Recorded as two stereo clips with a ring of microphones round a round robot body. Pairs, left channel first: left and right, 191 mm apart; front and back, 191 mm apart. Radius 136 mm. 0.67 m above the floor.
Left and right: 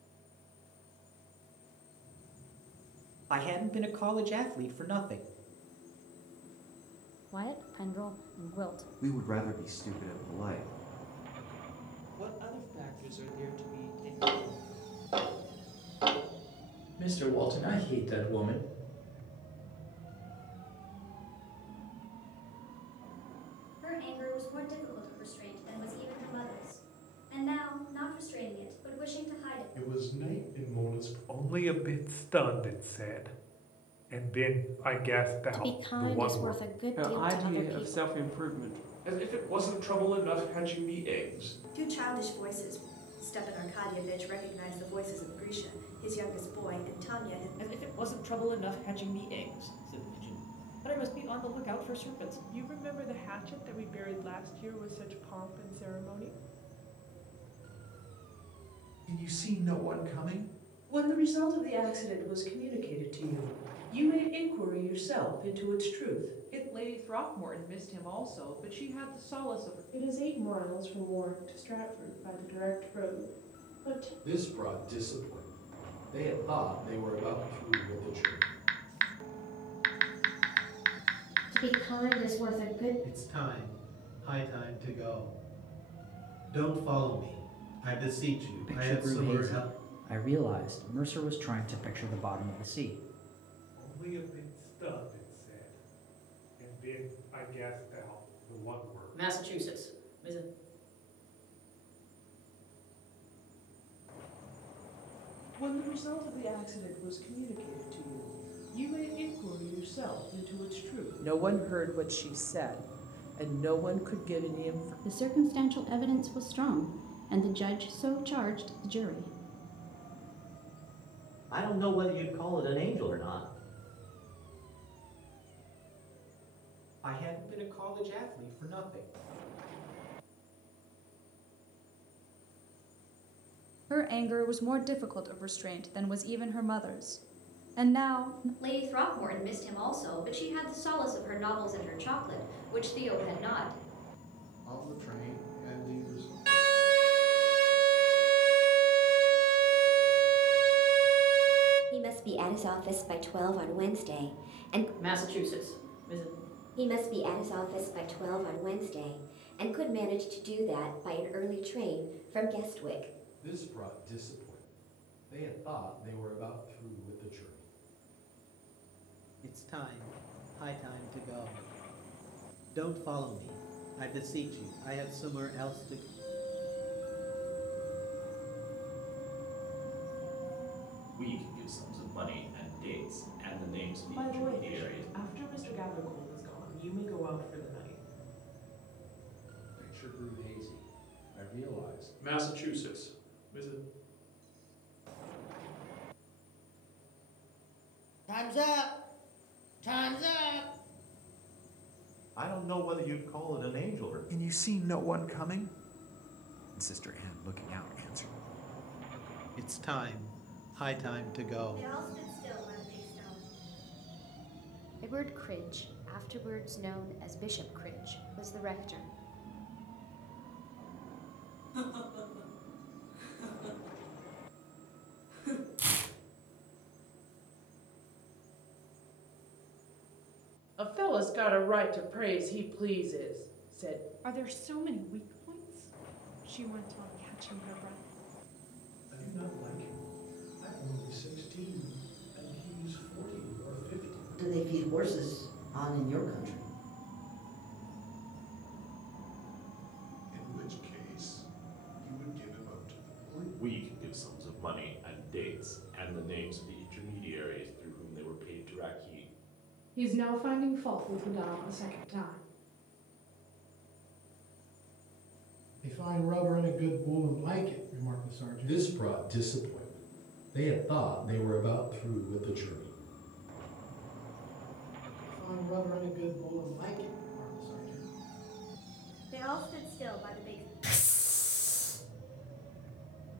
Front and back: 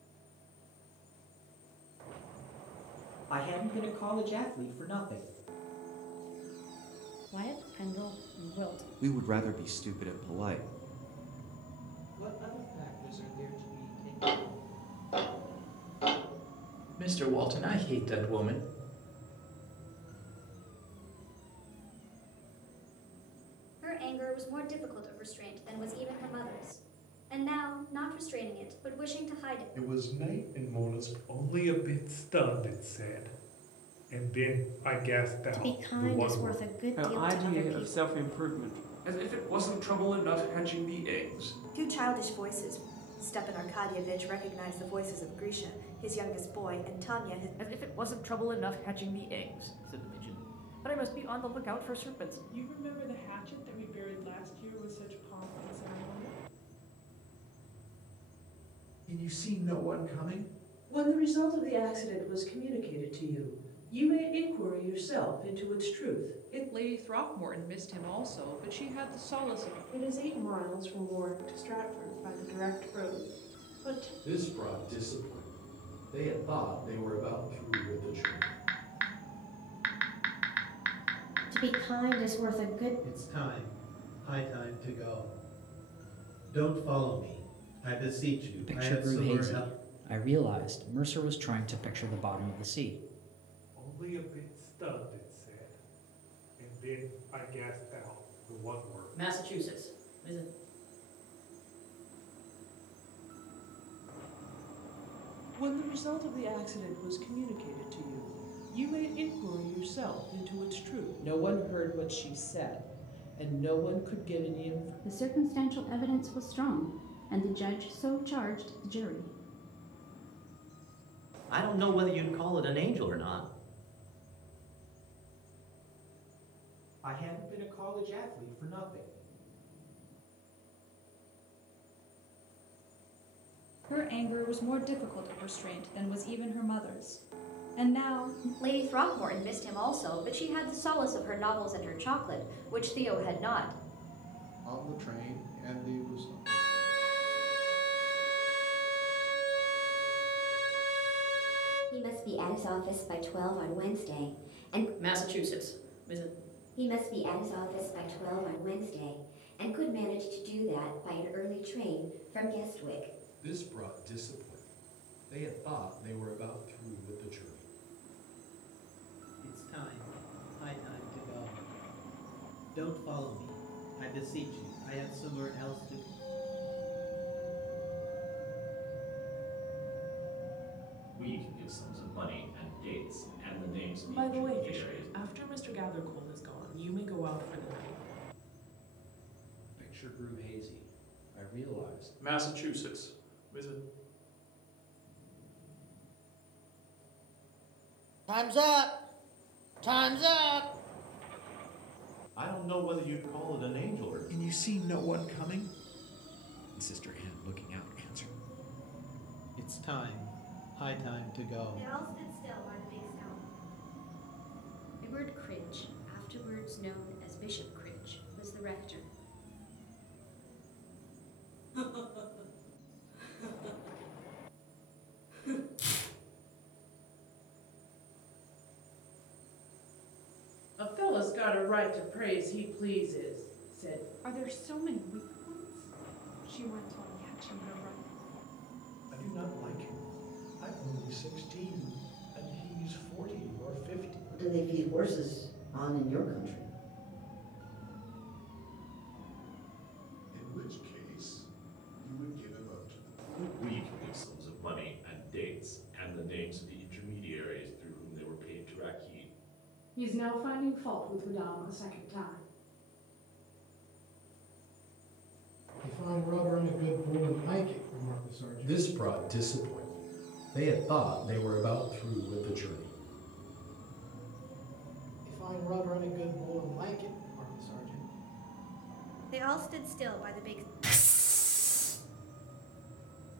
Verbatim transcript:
I hadn't been a college athlete for nothing. Wyatt, Pendle, and Wilt. We would rather be stupid and polite. What other factors are there to be taken? Mister Walton, I hate that woman. Her anger was more difficult of restraint than was even her mother's. And now, not restraining it, but wishing to hide it. It was Nate and Mona's only a bit stunned, it said. And then I gasped out. To be kind is worth a good deal to other people. Her idea of self-improvement. As if it wasn't trouble enough hatching the eggs. Two childish voices. Stepan Arkadyevich recognized the voices of Grisha, his youngest boy, and Tanya, his... As if it wasn't trouble enough hatching the eggs, said Imogen. But I must be on the lookout for serpents. You remember the hatchet that we buried last year with such pomp and ceremony? Did you see no one coming? When the result of the accident was communicated to you, you made inquiry yourself into its truth. It Lady Throckmorton missed him also, but she had the solace of... It is eight miles from Warwick to Stratford by the direct road, but... This brought discipline. They had thought they were about through with the journey. To be kind is worth a good... It's time. High time to go. Don't follow me. I beseech you. The picture grew hazy. I realized Mercer was trying to picture the bottom of the sea. Only a bit stunned, it said. And then I gasped out the one word. Massachusetts, is it? When the result of the accident was communicated to you, you made inquiry yourself into its truth. No one heard what she said, and no one could get any information. The circumstantial evidence was strong, and the judge so charged the jury. I don't know whether you'd call it an angel or not. I hadn't been a college athlete for nothing. Her anger was more difficult of restraint than was even her mother's. And now... Lady Throckmorton missed him also, but she had the solace of her novels and her chocolate, which Theo had not. On the train, Andy was... He must be at his office by twelve on Wednesday, and... Massachusetts, is it? He must be at his office by twelve on Wednesday, and could manage to do that by an early train from Guestwick. This brought discipline. They had thought they were about through with the journey. It's time. High time to go. Don't follow me. I beseech you. I have somewhere else to go. We can give sums of money and dates and the names of the By the way, Fisher, after Mister Gathergold is gone, you may go out for the night. The picture grew hazy. I realized. Massachusetts. Is it? Time's up! Time's up! I don't know whether you'd call it an angel or... And you see no one coming? And Sister Anne, looking out, answered. It's time. High time to go. They all stood still by the big stone. Edward Cridge, afterwards known as Bishop Cridge, was the rector. A fellow's got a right to praise he pleases, said. Are there so many weak points? She went on catching her breath. I do not like him. I'm only sixteen, and he's forty or fifty. Do they feed horses on in your country? In which case, you would give him up to the... We can give sums of money and dates and the names of the intermediaries through whom they were paid to Rakeen. He is now finding fault with Madame a second time. A fine rubber and a good woman like it, remarked the sergeant. This brought discipline. They had thought they were about through with the journey. A fine rubber and a good woman like it, remarked the sergeant. They all stood still by the big...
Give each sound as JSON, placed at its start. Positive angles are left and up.
{"t": 3.3, "sound": "a man speaking", "azimuth_deg": -55, "distance_m": 1.0}
{"t": 7.3, "sound": "a woman speaking", "azimuth_deg": 30, "distance_m": 0.6}
{"t": 9.0, "sound": "a man speaking", "azimuth_deg": 155, "distance_m": 0.6}
{"t": 12.2, "sound": "a woman speaking", "azimuth_deg": -45, "distance_m": 1.6}
{"t": 14.2, "sound": "ticking", "azimuth_deg": -45, "distance_m": 1.1}
{"t": 17.0, "sound": "a man speaking", "azimuth_deg": 95, "distance_m": 2.5}
{"t": 23.8, "sound": "a woman speaking", "azimuth_deg": 90, "distance_m": 3.5}
{"t": 29.7, "sound": "a man speaking", "azimuth_deg": 105, "distance_m": 3.0}
{"t": 31.3, "sound": "a man speaking", "azimuth_deg": 10, "distance_m": 1.2}
{"t": 35.5, "sound": "a woman speaking", "azimuth_deg": 35, "distance_m": 1.0}
{"t": 37.0, "sound": "a woman speaking", "azimuth_deg": -140, "distance_m": 0.7}
{"t": 39.0, "sound": "a man speaking", "azimuth_deg": -150, "distance_m": 1.5}
{"t": 41.8, "sound": "a woman speaking", "azimuth_deg": 80, "distance_m": 1.6}
{"t": 47.6, "sound": "a man speaking", "azimuth_deg": 75, "distance_m": 0.8}
{"t": 52.5, "sound": "a woman speaking", "azimuth_deg": -15, "distance_m": 1.2}
{"t": 59.1, "sound": "a man speaking", "azimuth_deg": -80, "distance_m": 2.5}
{"t": 60.9, "sound": "a woman speaking", "azimuth_deg": -50, "distance_m": 3.5}
{"t": 66.7, "sound": "a woman speaking", "azimuth_deg": 175, "distance_m": 1.1}
{"t": 69.9, "sound": "a woman speaking", "azimuth_deg": 95, "distance_m": 2.5}
{"t": 74.2, "sound": "a man speaking", "azimuth_deg": -90, "distance_m": 2.5}
{"t": 77.7, "sound": "typing on a keyboard", "azimuth_deg": -105, "distance_m": 0.6}
{"t": 81.5, "sound": "a woman speaking", "azimuth_deg": 135, "distance_m": 1.3}
{"t": 83.0, "sound": "a man speaking", "azimuth_deg": -80, "distance_m": 3.0}
{"t": 88.6, "sound": "a man speaking", "azimuth_deg": -165, "distance_m": 0.6}
{"t": 93.8, "sound": "a man speaking", "azimuth_deg": 115, "distance_m": 2.5}
{"t": 99.1, "sound": "a woman speaking", "azimuth_deg": -85, "distance_m": 3.0}
{"t": 105.6, "sound": "a woman speaking", "azimuth_deg": 140, "distance_m": 1.3}
{"t": 111.2, "sound": "a woman speaking", "azimuth_deg": -20, "distance_m": 0.8}
{"t": 115.0, "sound": "a woman speaking", "azimuth_deg": -60, "distance_m": 0.6}
{"t": 121.5, "sound": "a man speaking", "azimuth_deg": 165, "distance_m": 1.3}
{"t": 127.0, "sound": "a man speaking", "azimuth_deg": -95, "distance_m": 4.0}
{"t": 133.9, "sound": "a woman speaking", "azimuth_deg": -35, "distance_m": 0.7}
{"t": 138.6, "sound": "a woman speaking", "azimuth_deg": 75, "distance_m": 1.8}
{"t": 144.7, "sound": "a man speaking", "azimuth_deg": 140, "distance_m": 1.1}
{"t": 146.5, "sound": "a violin", "azimuth_deg": -50, "distance_m": 0.8}
{"t": 151.9, "sound": "a woman speaking", "azimuth_deg": -55, "distance_m": 1.0}
{"t": 155.0, "sound": "a woman speaking", "azimuth_deg": -170, "distance_m": 1.6}
{"t": 156.8, "sound": "a woman speaking", "azimuth_deg": -45, "distance_m": 1.5}
{"t": 163.4, "sound": "a man speaking", "azimuth_deg": 165, "distance_m": 1.7}
{"t": 169.4, "sound": "a man speaking", "azimuth_deg": -25, "distance_m": 0.6}
{"t": 176.2, "sound": "a flute", "azimuth_deg": -35, "distance_m": 2.0}
{"t": 181.2, "sound": "a man speaking", "azimuth_deg": -65, "distance_m": 4.0}
{"t": 184.1, "sound": "a woman speaking", "azimuth_deg": 175, "distance_m": 1.6}
{"t": 189.7, "sound": "a man speaking", "azimuth_deg": 40, "distance_m": 1.4}
{"t": 192.2, "sound": "a woman speaking", "azimuth_deg": 70, "distance_m": 2.5}
{"t": 198.3, "sound": "a man speaking", "azimuth_deg": 125, "distance_m": 0.7}
{"t": 202.4, "sound": "a man speaking", "azimuth_deg": 35, "distance_m": 1.1}
{"t": 204.3, "sound": "a man speaking", "azimuth_deg": 20, "distance_m": 0.7}
{"t": 209.6, "sound": "a man speaking", "azimuth_deg": -5, "distance_m": 0.6}
{"t": 211.8, "sound": "a woman speaking", "azimuth_deg": -85, "distance_m": 4.0}
{"t": 215.0, "sound": "a woman speaking", "azimuth_deg": -20, "distance_m": 1.0}
{"t": 221.7, "sound": "laughter", "azimuth_deg": -55, "distance_m": 4.0}
{"t": 225.8, "sound": "tearing paper", "azimuth_deg": -10, "distance_m": 0.9}
{"t": 230.8, "sound": "a woman speaking", "azimuth_deg": -30, "distance_m": 1.5}
{"t": 234.2, "sound": "a woman speaking", "azimuth_deg": -85, "distance_m": 0.9}
{"t": 239.1, "sound": "a man speaking", "azimuth_deg": 85, "distance_m": 3.0}
{"t": 244.3, "sound": "a man speaking", "azimuth_deg": -80, "distance_m": 2.5}
{"t": 250.3, "sound": "a man speaking", "azimuth_deg": -70, "distance_m": 4.0}
{"t": 253.6, "sound": "a man speaking", "azimuth_deg": -30, "distance_m": 2.0}
{"t": 260.0, "sound": "a woman speaking", "azimuth_deg": -70, "distance_m": 1.3}
{"t": 265.8, "sound": "a man speaking", "azimuth_deg": -55, "distance_m": 4.0}
{"t": 268.6, "sound": "a man speaking", "azimuth_deg": 70, "distance_m": 4.0}
{"t": 275.2, "sound": "a man speaking", "azimuth_deg": 110, "distance_m": 3.0}
{"t": 279.3, "sound": "a woman speaking", "azimuth_deg": 170, "distance_m": 0.8}
{"t": 280.8, "sound": "a hiss", "azimuth_deg": 85, "distance_m": 2.5}